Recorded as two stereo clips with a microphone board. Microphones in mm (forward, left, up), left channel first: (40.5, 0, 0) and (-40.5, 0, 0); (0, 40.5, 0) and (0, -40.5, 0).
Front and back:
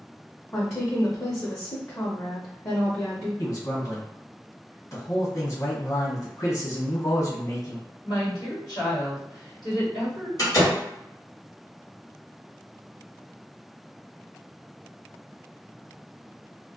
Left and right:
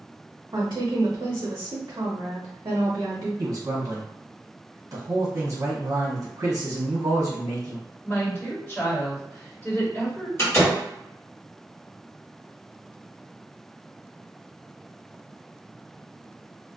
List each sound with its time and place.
0.5 s a woman speaking: 55° right, 0.8 m
3.4 s a man speaking: 50° right, 1.2 m
8.1 s a woman speaking: 25° left, 1.3 m
10.4 s a door slam: 35° left, 1.3 m